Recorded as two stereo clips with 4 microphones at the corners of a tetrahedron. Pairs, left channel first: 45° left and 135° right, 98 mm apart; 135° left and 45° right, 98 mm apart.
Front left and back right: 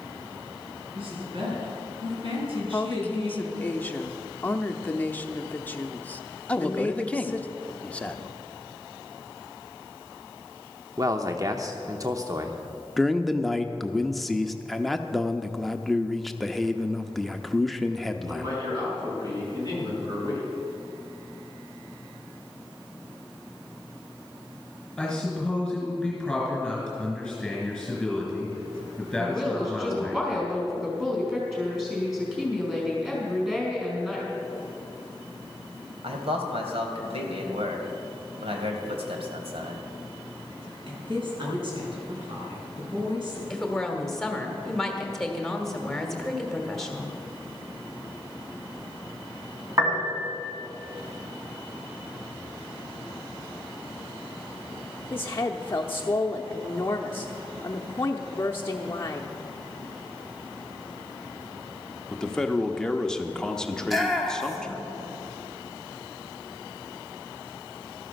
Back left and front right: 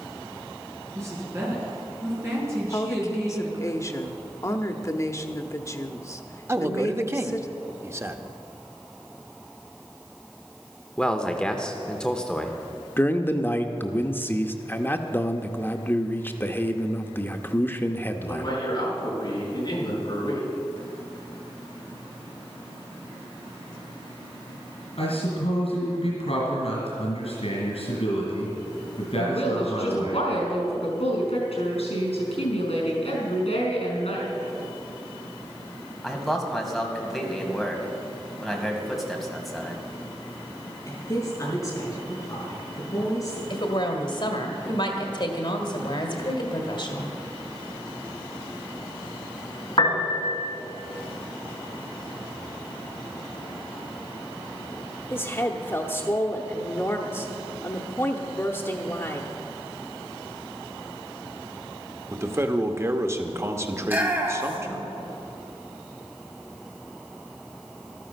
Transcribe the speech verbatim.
This is better. How did the kings of Asia honored the nation of the Jews? I will go to the king, he said. Wells, I guess, and Tolstoy. During the night, the wind ceased, and at dawn, the Gladly reached the haven of the Akrushan headland. Write your output reading in England for a week. I suppose it would be proper not to understand your civility, but that is not my way. Quiet over the bully picture seems accumulating every day and night. I had lost myself completely in work when I heard footsteps outside. At this unexpected reply, the boys... If it were only summer, he might get taken on somewhere as a cricket professional. His head felt swollen and enormous, on the point of bursting wide. With the federal garrison concentrated in Sumter,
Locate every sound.
0.9 s a woman speaking: 110° right, 4.5 m
2.7 s a woman speaking: 105° left, 0.8 m
6.5 s a man speaking: 20° right, 0.7 m
11.0 s a man speaking: 150° right, 0.8 m
13.0 s a man speaking: 130° left, 0.7 m
18.2 s a man speaking: straight behind, 5 m
25.0 s a man speaking: 135° left, 3.5 m
29.2 s a woman speaking: 145° left, 5.5 m
36.0 s a man speaking: 135° right, 2 m
40.9 s a woman speaking: 165° right, 4.5 m
43.5 s a woman speaking: 130° left, 1.8 m
49.8 s a piano: 170° left, 2.5 m
55.1 s a woman speaking: 90° left, 0.8 m
62.1 s a man speaking: 30° right, 0.8 m
63.8 s a shout: 45° right, 1.3 m